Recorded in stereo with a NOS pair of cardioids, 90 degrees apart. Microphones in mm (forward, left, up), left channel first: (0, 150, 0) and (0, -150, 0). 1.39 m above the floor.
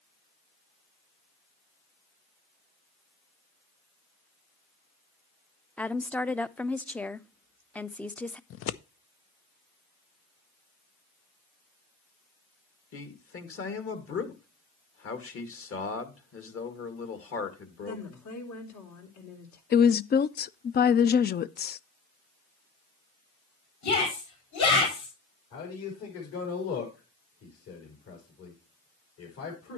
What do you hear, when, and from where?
5.8 s a woman speaking: 5° left, 0.6 m
8.5 s scissors: 50° left, 0.6 m
12.9 s a man speaking: 45° left, 2 m
17.9 s a woman speaking: 65° left, 3.5 m
19.7 s a woman speaking: 35° left, 0.5 m
23.8 s a shout: 65° left, 6.5 m
25.5 s a man speaking: 55° left, 5 m